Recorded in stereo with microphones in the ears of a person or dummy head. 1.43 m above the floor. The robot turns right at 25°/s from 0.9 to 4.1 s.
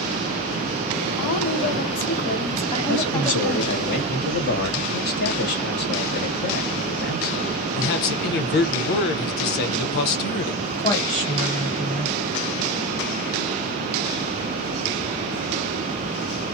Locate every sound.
1.2 s a woman speaking: 115° left, 0.8 m; by 3.9 s straight behind, 0.8 m
2.9 s a man speaking: 95° left, 1.3 m; by 7.6 s 125° left, 1.3 m
7.8 s a man speaking: 60° left (ahead or behind), 0.7 m
10.8 s a woman speaking: 25° left (ahead or behind), 1.7 m